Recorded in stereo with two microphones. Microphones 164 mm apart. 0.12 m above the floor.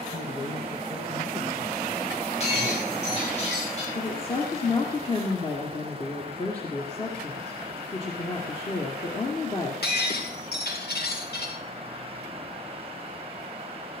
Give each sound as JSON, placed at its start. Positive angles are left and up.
{"t": 0.1, "sound": "a man speaking", "side_deg": 30, "distance_m": 1.8}
{"t": 2.4, "sound": "breaking glass", "side_deg": 45, "distance_m": 9.0}
{"t": 4.0, "sound": "a woman speaking", "side_deg": 35, "distance_m": 1.9}
{"t": 9.8, "sound": "breaking glass", "side_deg": 85, "distance_m": 5.0}